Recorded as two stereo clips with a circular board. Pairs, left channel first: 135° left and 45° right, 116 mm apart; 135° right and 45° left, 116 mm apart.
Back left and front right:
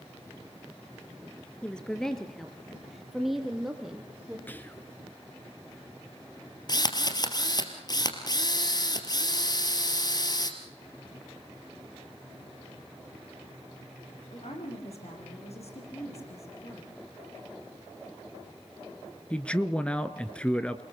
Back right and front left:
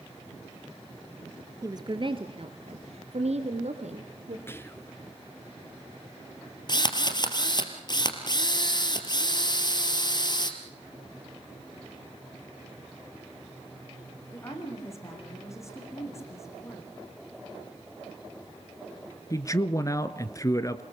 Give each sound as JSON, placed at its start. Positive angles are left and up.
{"t": 1.6, "sound": "a woman speaking", "azimuth_deg": 60, "distance_m": 1.2}
{"t": 4.5, "sound": "whispering", "azimuth_deg": -175, "distance_m": 1.5}
{"t": 6.7, "sound": "a drill", "azimuth_deg": 180, "distance_m": 2.5}
{"t": 14.3, "sound": "a woman speaking", "azimuth_deg": 160, "distance_m": 8.0}
{"t": 19.3, "sound": "a man speaking", "azimuth_deg": -155, "distance_m": 1.2}